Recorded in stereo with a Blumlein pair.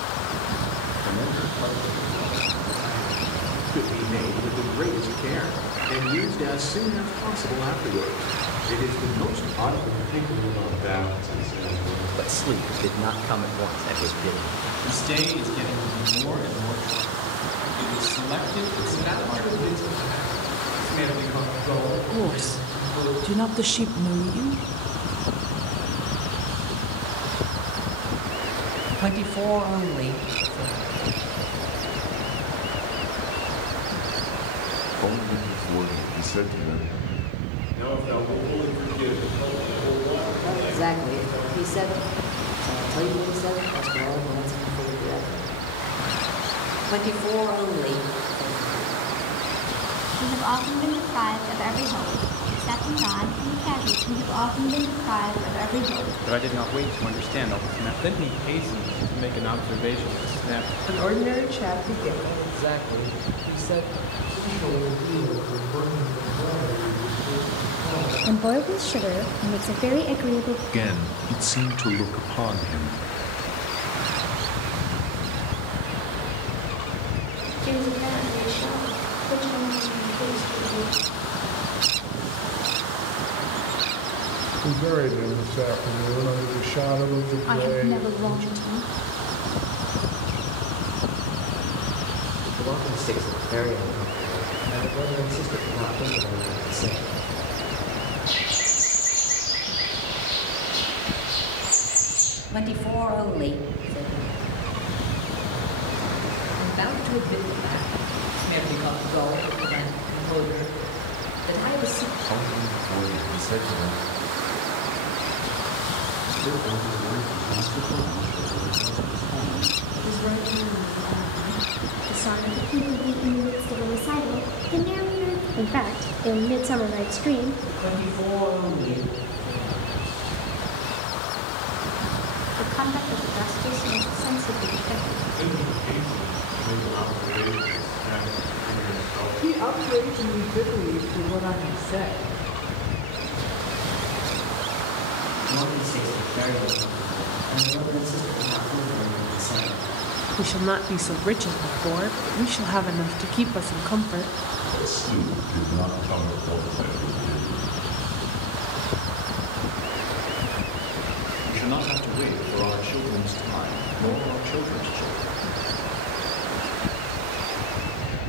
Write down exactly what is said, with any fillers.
The members could be made with the greatest care and used as soon as possible afterwards. It is the most unthinkable of balances. But sleep did not come at once at his bidding. This day is getting more and more sharp. It was selected for satellite winds of the pack. It's made of gold. Horse, do not the sheep know you? Twenty-four only. Only before he said to them, now if thou wilt fully forgive and help the whole water. Not exactly. He said, so I'll tell you what he said, that's what all the ones can fully forget. Twenty-four only. We have often been deprived of every hope, except in God and the Catholic. We have often been deprived of every hope. But I did not wait to understand all this math. Then he hastened to make an observation with a snap. An ordinary chap could get that exactly. He said, when boiled with sugar, it makes a very agreeable... Again, it seemed to look upon him. He was apparently a shell, which only increased to We buried him this afternoon under the shadow of the grave. I have never wronged him. The walking sticks are very uncomfortable, and the brother and sister could not think of anything to say. Twenty-four only, said he. I'm bound to admit the fact, merely got gold and composure, that I was sick. Only before he said to them, still on his way to hospital, his right hand the song of the people who in the midst of a recital, the narrator, in fact, in Midsummer Night's Dream, twenty-four only. The conduct of the justice is sensibly defective. He upbraids me bitterly for what I have said. Morgan stays very well, and the brother and sister will not move them the same. We shall not be so rich as before, but we shall have enough to keep us in comfort. Sleep did not come at once as it did. We shall not have to wait for our children's time, nor our children's children.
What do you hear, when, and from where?
1.1 s a man speaking: 50° left, 1.0 m; by 3.6 s 55° left, 2.5 m
3.7 s a man speaking: 25° left, 1.0 m
9.6 s a man speaking: 50° left, 2 m
12.2 s a man speaking: 50° right, 0.6 m
14.9 s a man speaking: 30° left, 2 m
18.8 s a man speaking: 60° left, 2.5 m
22.1 s a woman speaking: 15° right, 0.6 m
29.0 s a woman speaking: 30° right, 0.8 m
35.0 s a man speaking: 55° left, 0.6 m
37.8 s a man speaking: 70° left, 2.5 m
40.4 s a man speaking: 35° left, 1.3 m
46.9 s a woman speaking: 30° left, 1.2 m
50.2 s a woman speaking: straight ahead, 1.1 m
54.1 s a woman speaking: 15° left, 1.4 m
56.3 s a man speaking: 25° left, 0.6 m
58.0 s a man speaking: 45° left, 0.6 m
60.9 s a woman speaking: 20° left, 1.3 m
62.2 s a man speaking: 60° right, 0.6 m
64.3 s a man speaking: 45° left, 2 m
68.3 s a woman speaking: 15° left, 0.6 m
70.7 s a man speaking: 35° left, 0.5 m
77.7 s a woman speaking: 50° left, 2.5 m
84.6 s a man speaking: 35° right, 0.6 m
87.5 s a woman speaking: 55° left, 0.6 m
92.6 s a man speaking: 25° left, 1.3 m
98.3 s a bird: 70° left, 2.5 m
102.5 s a woman speaking: 50° left, 1.1 m
106.6 s a man speaking: 70° left, 1.2 m
112.3 s a man speaking: 45° right, 0.7 m
116.4 s a man speaking: 20° left, 1.5 m
120.0 s a woman speaking: 60° left, 0.8 m
122.7 s a woman speaking: 25° left, 2 m
125.6 s a woman speaking: 15° right, 0.5 m
127.8 s a woman speaking: 55° left, 1.4 m
132.6 s a woman speaking: 35° left, 1.2 m
135.4 s a man speaking: 60° left, 2.5 m
139.4 s a woman speaking: 15° left, 1.0 m
145.5 s a man speaking: 65° left, 2.5 m
150.4 s a woman speaking: 5° right, 0.5 m
154.7 s a man speaking: 70° left, 2.5 m
161.5 s a man speaking: 60° left, 1.0 m